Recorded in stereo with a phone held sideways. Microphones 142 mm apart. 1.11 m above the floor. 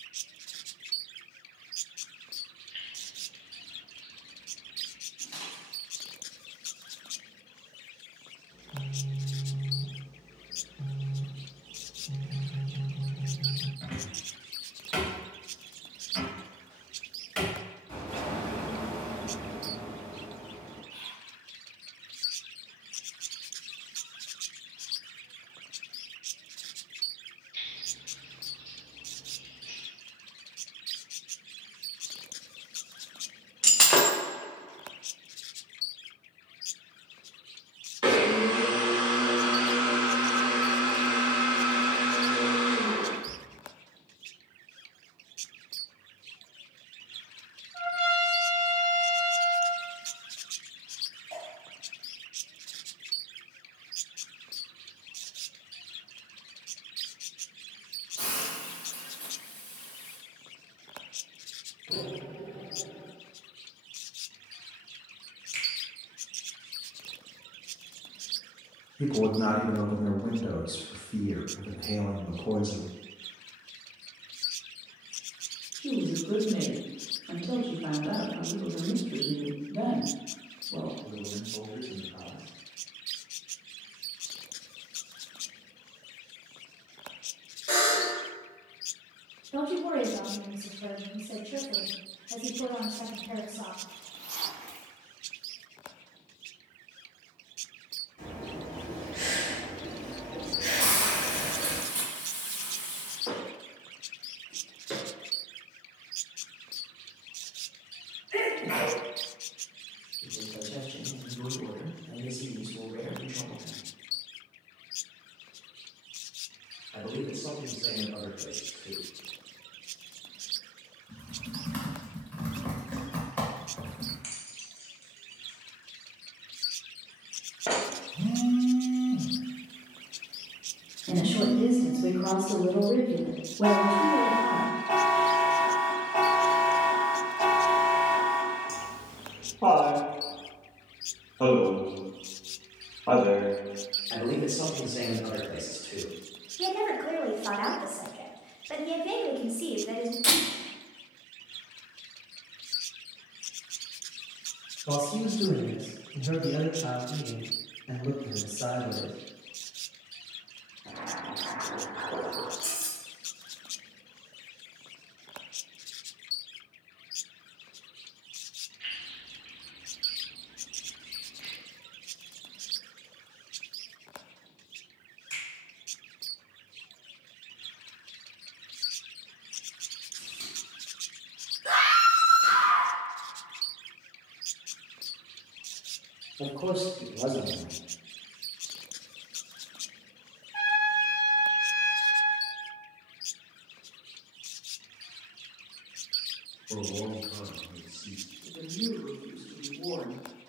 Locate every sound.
2.7 s keys jangling: 40° right (ahead or behind), 0.6 m; by 5.0 s 5° right (ahead or behind), 1.1 m
5.2 s crushing: 15° left (ahead or behind), 1.1 m
8.5 s a phone buzzing: 5° left (ahead or behind), 0.5 m
13.8 s a cupboard door: 5° left (ahead or behind), 0.6 m
17.9 s an explosion: 30° left (ahead or behind), 1.8 m
20.9 s whispering: 25° right (ahead or behind), 0.8 m
27.5 s keys jangling: 25° right (ahead or behind), 1.5 m
33.6 s breaking glass: 5° left (ahead or behind), 0.7 m
38.0 s a blender: 30° right (ahead or behind), 0.6 m
43.2 s a cupboard door: 10° left (ahead or behind), 1.2 m
47.7 s a trumpet: 15° right (ahead or behind), 1.3 m
51.3 s dripping: 35° right (ahead or behind), 1.0 m
58.2 s a hiss: 15° left (ahead or behind), 1.3 m
61.9 s cutlery clinking: 25° left (ahead or behind), 1.6 m
65.5 s a finger snap: 70° left (ahead or behind), 0.6 m
69.0 s a man speaking: 30° left (ahead or behind), 0.5 m
75.8 s a woman speaking: 40° right (ahead or behind), 0.8 m
81.0 s a man speaking: 35° left (ahead or behind), 1.2 m
87.7 s a buzzer: 40° left (ahead or behind), 1.3 m
89.5 s a woman speaking: 30° right (ahead or behind), 0.9 m
93.9 s a zipper: 65° left (ahead or behind), 1.1 m
98.2 s breathing: 70° left (ahead or behind), 1.0 m
100.8 s a hiss: 35° left (ahead or behind), 1.3 m
103.3 s footsteps: 30° left (ahead or behind), 1.7 m; by 105.0 s 10° right (ahead or behind), 1.0 m
108.3 s a sneeze: 20° left (ahead or behind), 1.6 m
110.2 s a man speaking: 5° left (ahead or behind), 1.4 m
116.9 s a man speaking: 40° left (ahead or behind), 1.4 m
121.1 s typing on a keyboard: 10° left (ahead or behind), 0.6 m
124.2 s keys jangling: 50° left (ahead or behind), 0.5 m
128.1 s a phone buzzing: 20° right (ahead or behind), 1.6 m
131.1 s a woman speaking: 30° right (ahead or behind), 0.8 m
133.6 s a buzzer: 60° left (ahead or behind), 0.5 m
138.7 s laughter: 20° left (ahead or behind), 0.6 m
144.1 s a man speaking: 60° left (ahead or behind), 0.9 m
146.6 s a woman speaking: 5° right (ahead or behind), 0.6 m
150.2 s a camera shutter: 20° left (ahead or behind), 1.3 m
154.9 s a man speaking: 55° left (ahead or behind), 1.0 m
160.8 s boiling: 45° right (ahead or behind), 0.6 m
162.6 s cutlery clinking: 70° left (ahead or behind), 1.0 m
168.8 s keys jangling: centre (ahead or behind), 0.9 m
175.3 s a finger snap: 30° left (ahead or behind), 1.5 m
180.2 s scissors: 55° left (ahead or behind), 1.0 m
181.7 s a scream: 50° right (ahead or behind), 0.9 m
186.4 s a man speaking: 45° right (ahead or behind), 0.6 m
190.5 s a trumpet: 25° left (ahead or behind), 0.6 m
196.7 s a man speaking: 65° left (ahead or behind), 1.0 m
198.4 s a woman speaking: 50° left (ahead or behind), 1.1 m